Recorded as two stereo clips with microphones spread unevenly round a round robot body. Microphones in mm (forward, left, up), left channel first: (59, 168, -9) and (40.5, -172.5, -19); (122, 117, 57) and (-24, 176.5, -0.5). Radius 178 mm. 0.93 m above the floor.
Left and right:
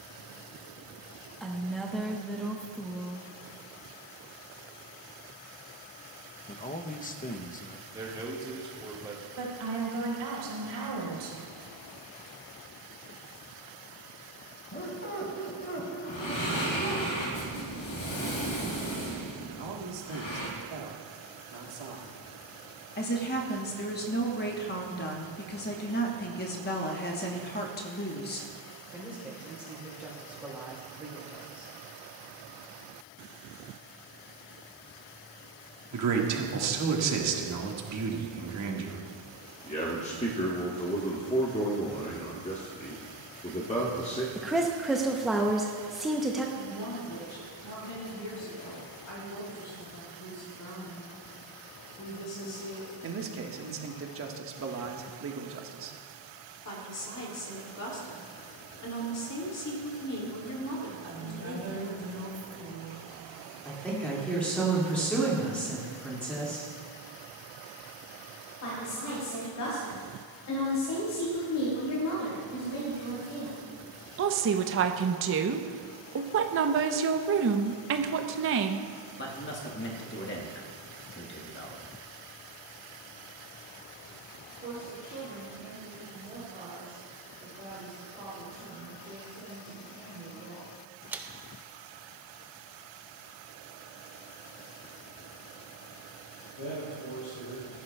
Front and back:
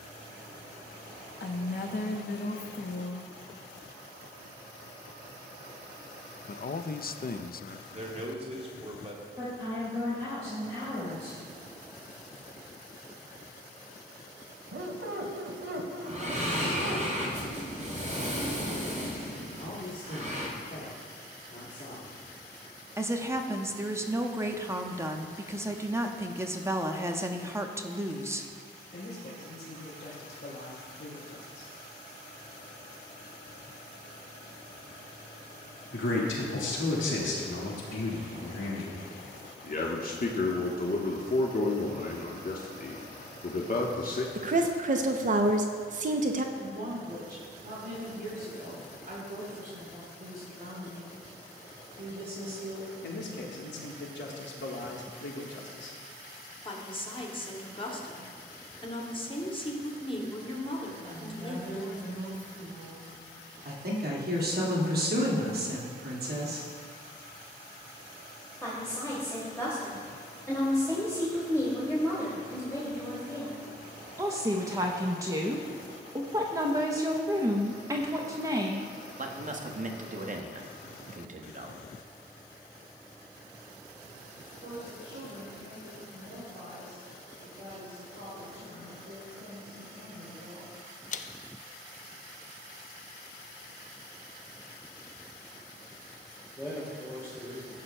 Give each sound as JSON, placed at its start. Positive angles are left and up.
{"t": 1.4, "sound": "a woman speaking", "azimuth_deg": -5, "distance_m": 0.9}
{"t": 6.5, "sound": "a man speaking", "azimuth_deg": 20, "distance_m": 0.7}
{"t": 7.9, "sound": "a man speaking", "azimuth_deg": -170, "distance_m": 1.3}
{"t": 9.4, "sound": "a woman speaking", "azimuth_deg": -125, "distance_m": 3.5}
{"t": 14.7, "sound": "a squeak", "azimuth_deg": 140, "distance_m": 1.2}
{"t": 16.1, "sound": "breathing", "azimuth_deg": 110, "distance_m": 3.0}
{"t": 19.5, "sound": "a man speaking", "azimuth_deg": -75, "distance_m": 2.0}
{"t": 23.0, "sound": "a woman speaking", "azimuth_deg": 135, "distance_m": 0.8}
{"t": 28.9, "sound": "a man speaking", "azimuth_deg": -10, "distance_m": 3.5}
{"t": 35.9, "sound": "a man speaking", "azimuth_deg": -50, "distance_m": 1.6}
{"t": 39.6, "sound": "a man speaking", "azimuth_deg": 20, "distance_m": 1.1}
{"t": 44.4, "sound": "a woman speaking", "azimuth_deg": 180, "distance_m": 0.5}
{"t": 46.5, "sound": "a woman speaking", "azimuth_deg": 135, "distance_m": 4.0}
{"t": 53.0, "sound": "a man speaking", "azimuth_deg": -45, "distance_m": 1.3}
{"t": 56.6, "sound": "a woman speaking", "azimuth_deg": 40, "distance_m": 2.5}
{"t": 61.0, "sound": "a woman speaking", "azimuth_deg": -140, "distance_m": 2.0}
{"t": 63.6, "sound": "a woman speaking", "azimuth_deg": 175, "distance_m": 2.0}
{"t": 68.6, "sound": "a woman speaking", "azimuth_deg": 60, "distance_m": 2.5}
{"t": 74.2, "sound": "a woman speaking", "azimuth_deg": -145, "distance_m": 0.5}
{"t": 79.2, "sound": "a man speaking", "azimuth_deg": 145, "distance_m": 1.2}
{"t": 84.5, "sound": "a woman speaking", "azimuth_deg": -165, "distance_m": 3.0}
{"t": 91.1, "sound": "a man speaking", "azimuth_deg": -20, "distance_m": 0.5}
{"t": 96.6, "sound": "a man speaking", "azimuth_deg": 65, "distance_m": 4.0}